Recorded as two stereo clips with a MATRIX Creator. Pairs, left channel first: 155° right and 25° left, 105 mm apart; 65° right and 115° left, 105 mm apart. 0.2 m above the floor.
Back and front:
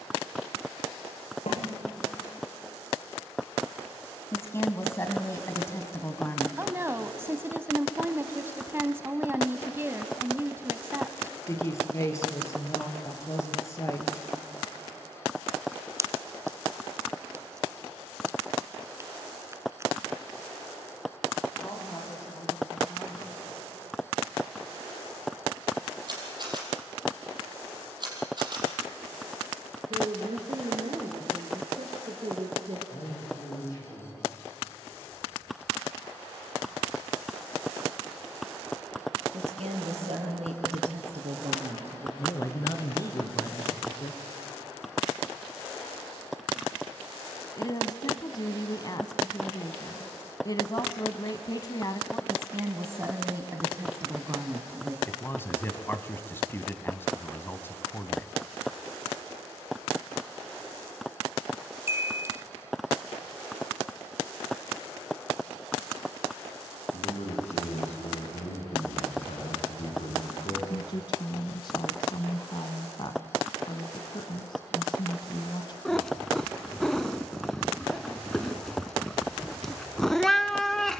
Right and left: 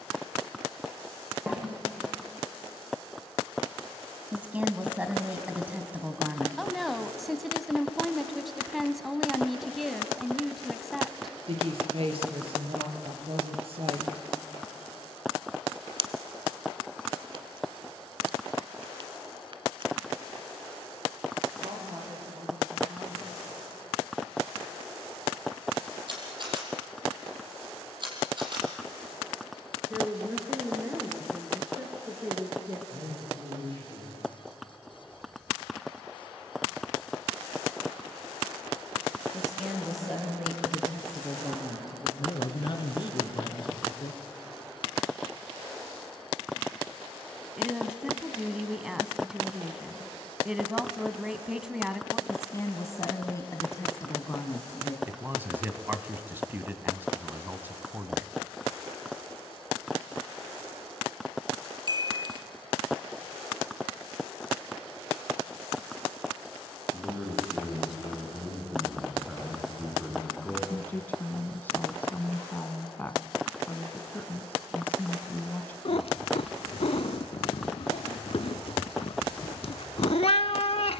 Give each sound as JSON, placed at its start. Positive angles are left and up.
{"t": 1.5, "sound": "a snare drum", "azimuth_deg": -175, "distance_m": 7.0}
{"t": 4.3, "sound": "a woman speaking", "azimuth_deg": 170, "distance_m": 1.5}
{"t": 6.6, "sound": "a woman speaking", "azimuth_deg": 20, "distance_m": 1.1}
{"t": 11.5, "sound": "a woman speaking", "azimuth_deg": 140, "distance_m": 4.0}
{"t": 16.0, "sound": "a pop", "azimuth_deg": 80, "distance_m": 1.0}
{"t": 21.6, "sound": "a woman speaking", "azimuth_deg": 135, "distance_m": 7.5}
{"t": 26.1, "sound": "a camera shutter", "azimuth_deg": 70, "distance_m": 5.5}
{"t": 29.9, "sound": "a woman speaking", "azimuth_deg": 45, "distance_m": 2.5}
{"t": 32.9, "sound": "a man speaking", "azimuth_deg": 150, "distance_m": 9.0}
{"t": 39.3, "sound": "a woman speaking", "azimuth_deg": 25, "distance_m": 5.0}
{"t": 42.2, "sound": "a man speaking", "azimuth_deg": -105, "distance_m": 3.0}
{"t": 47.6, "sound": "a woman speaking", "azimuth_deg": -170, "distance_m": 1.3}
{"t": 52.3, "sound": "a woman speaking", "azimuth_deg": -25, "distance_m": 1.4}
{"t": 55.1, "sound": "a man speaking", "azimuth_deg": 160, "distance_m": 1.4}
{"t": 61.9, "sound": "a chime", "azimuth_deg": 80, "distance_m": 0.6}
{"t": 66.9, "sound": "a man speaking", "azimuth_deg": -165, "distance_m": 9.5}
{"t": 70.7, "sound": "a woman speaking", "azimuth_deg": -135, "distance_m": 1.4}
{"t": 75.8, "sound": "a cat meowing", "azimuth_deg": -70, "distance_m": 0.6}